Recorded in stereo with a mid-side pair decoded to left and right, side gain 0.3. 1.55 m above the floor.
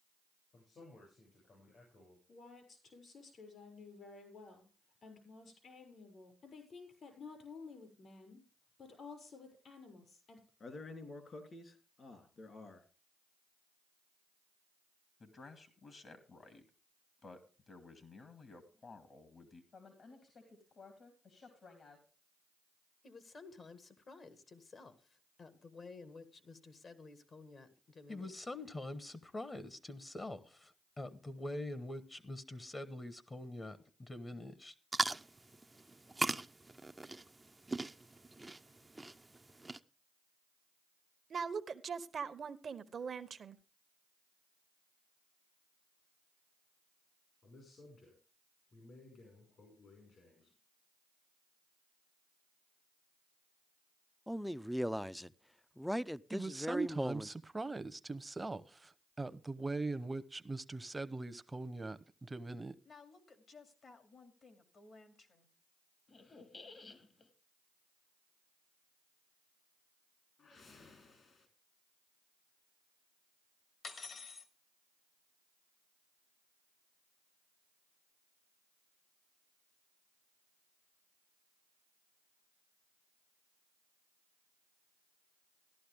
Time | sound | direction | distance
0.5 | a man speaking | 70° left | 7 m
2.3 | a woman speaking | 70° left | 6 m
6.4 | a woman speaking | 65° left | 6.5 m
10.6 | a man speaking | 60° left | 3 m
15.2 | a man speaking | 60° left | 2 m
19.7 | a woman speaking | 65° left | 3 m
23.0 | a woman speaking | 60° left | 1.7 m
28.1 | a woman speaking | 35° left | 1.1 m
34.9 | chewing | 20° right | 0.6 m
41.3 | a woman speaking | 60° right | 0.9 m
47.4 | a man speaking | 70° left | 5 m
54.3 | a man speaking | 5° left | 0.5 m
56.3 | a woman speaking | 20° right | 0.8 m
62.9 | a woman speaking | 65° left | 2.5 m
66.1 | a squeak | 55° left | 1.9 m
70.4 | a whoosh | 65° left | 3.5 m
73.8 | cutlery clinking | 60° left | 2 m